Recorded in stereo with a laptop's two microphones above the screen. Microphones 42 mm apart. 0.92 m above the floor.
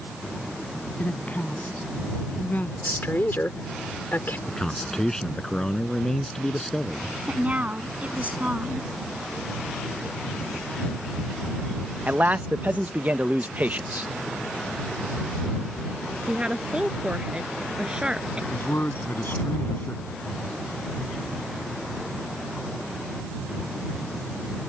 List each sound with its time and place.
1.0 s a woman speaking: 35° left (ahead or behind); by 2.8 s 50° left (ahead or behind)
2.9 s a woman speaking: 50° left (ahead or behind)
4.5 s a man speaking: 10° left (ahead or behind)
7.3 s a woman speaking: 35° right (ahead or behind)
12.1 s a man speaking: 40° right (ahead or behind)
16.3 s a woman speaking: 25° right (ahead or behind)
18.5 s a man speaking: 55° left (ahead or behind)